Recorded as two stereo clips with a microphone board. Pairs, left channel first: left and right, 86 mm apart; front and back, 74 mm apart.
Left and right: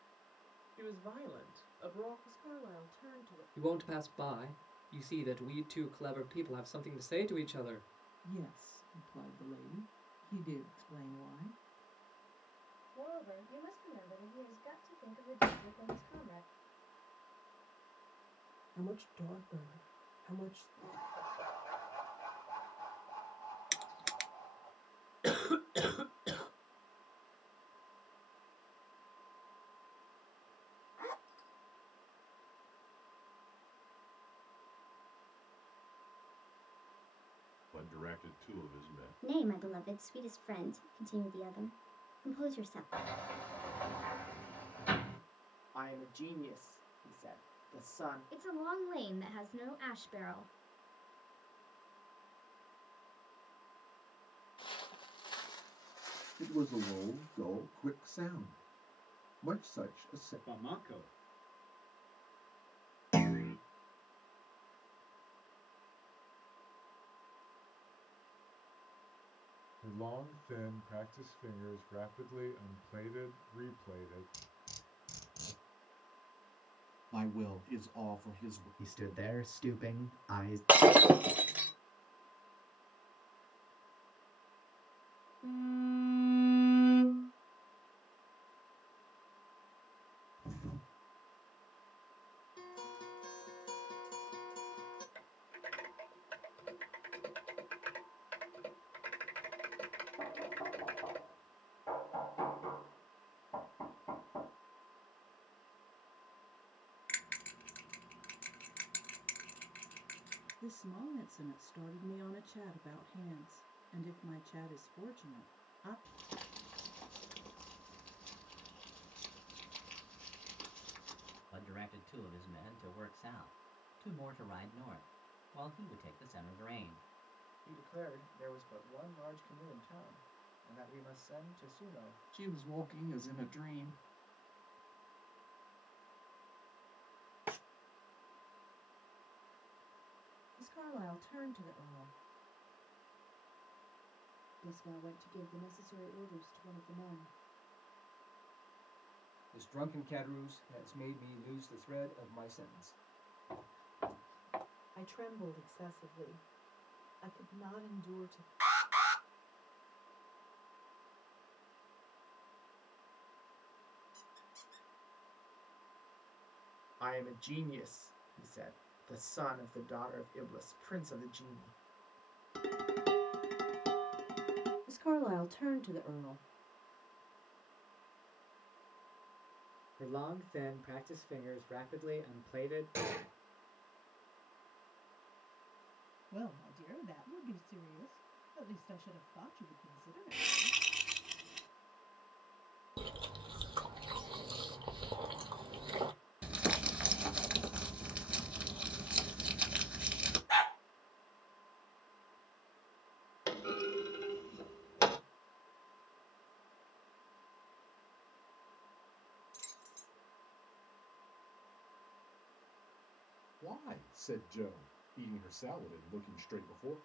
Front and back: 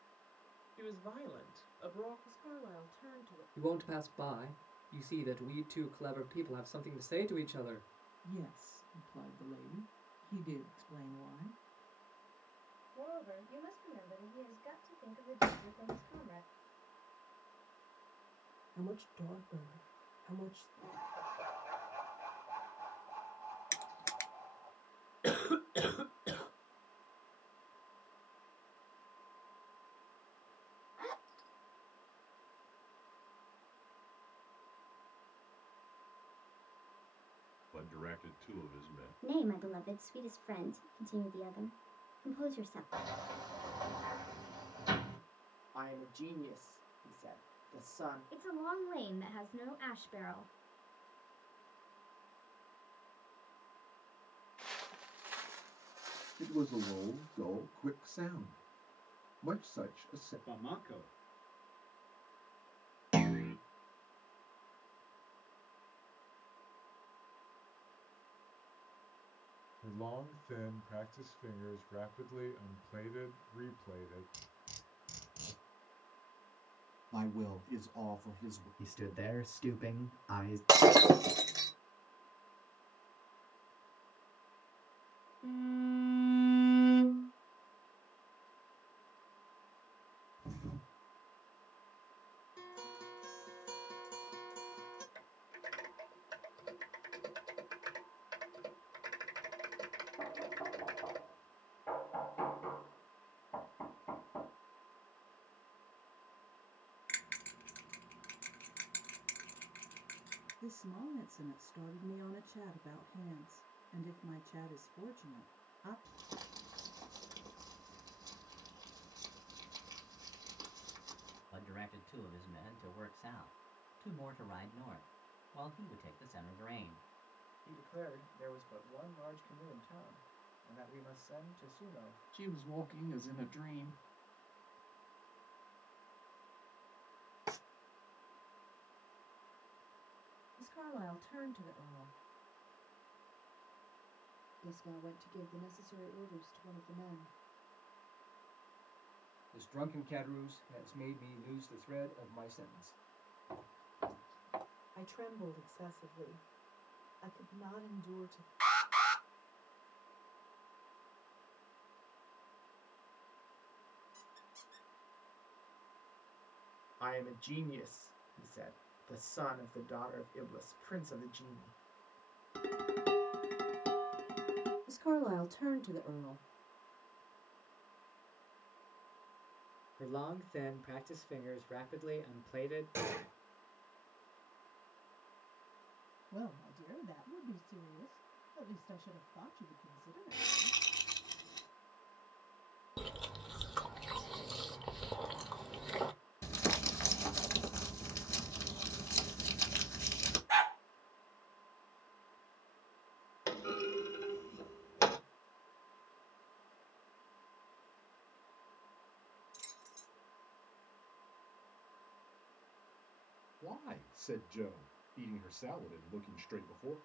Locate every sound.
0.8 s a woman speaking: 70° right, 1.4 m
2.2 s a woman speaking: 130° right, 1.2 m
3.6 s a man speaking: straight behind, 1.4 m
8.2 s a woman speaking: 140° left, 1.2 m
12.9 s a woman speaking: 125° left, 1.8 m
15.4 s a door slam: 155° left, 1.7 m
18.8 s a woman speaking: 150° left, 2.5 m
20.8 s laughter: 135° left, 2.5 m
23.7 s crushing: straight ahead, 0.5 m
25.2 s a cough: 15° right, 1.2 m
31.0 s a zipper: 70° left, 0.8 m
37.7 s a man speaking: 70° left, 1.3 m
39.2 s a woman speaking: 165° left, 1.3 m
42.9 s a sliding door: 160° left, 1.7 m
45.7 s a man speaking: 145° left, 2 m
48.3 s a woman speaking: straight ahead, 1.1 m
54.6 s footsteps: 75° left, 0.6 m; by 57.4 s 145° left, 2 m
56.4 s a man speaking: 130° left, 1.3 m
60.5 s a man speaking: 45° left, 1.2 m
63.1 s a clunk: 115° left, 1.0 m
69.8 s a man speaking: 75° right, 1.7 m
74.3 s cutlery clinking: 115° left, 1.6 m
77.1 s a man speaking: 170° left, 2 m
78.8 s a man speaking: 25° left, 1.8 m
80.7 s breaking glass: 160° right, 0.5 m
85.4 s a violin: 90° left, 1.6 m
90.4 s a thud: 140° left, 2.5 m
92.6 s a guitar: 105° left, 1.1 m
95.2 s typing on a keyboard: 160° left, 1.8 m
100.2 s knocking: 55° left, 1.3 m
107.1 s a bell: 40° left, 1.1 m
110.6 s a woman speaking: 170° right, 1.8 m
116.0 s crumpling: 165° left, 1.8 m
121.5 s a man speaking: 45° left, 1.5 m
127.7 s a man speaking: 155° right, 1.3 m
132.3 s a woman speaking: 30° left, 1.1 m
137.5 s a drawer: 150° right, 0.6 m
140.6 s a woman speaking: 55° left, 1.7 m
144.6 s a woman speaking: 135° left, 1.9 m
149.5 s a man speaking: 125° left, 2.0 m
153.5 s footsteps: 130° left, 2 m; by 154.7 s 170° left, 1.7 m
154.9 s a woman speaking: 145° left, 2.5 m
158.6 s an alarm: 55° right, 2.5 m
164.1 s a squeak: 135° left, 1.5 m
167.0 s a man speaking: 20° right, 1.4 m
172.6 s dishes clattering: 25° left, 0.8 m
174.9 s a woman speaking: 165° left, 1.7 m
180.0 s a man speaking: 75° right, 1.1 m
182.9 s a gunshot: 140° right, 0.8 m
186.3 s a woman speaking: 175° left, 2.5 m
190.3 s a whoosh: 5° right, 0.6 m
193.0 s chewing: 90° right, 0.6 m
196.4 s crumpling: 20° right, 1.1 m
200.5 s a dog barking: 135° left, 1.6 m
203.5 s a clunk: 40° left, 1.1 m
209.5 s keys jangling: 140° left, 2.0 m
213.6 s a man speaking: 110° left, 1.5 m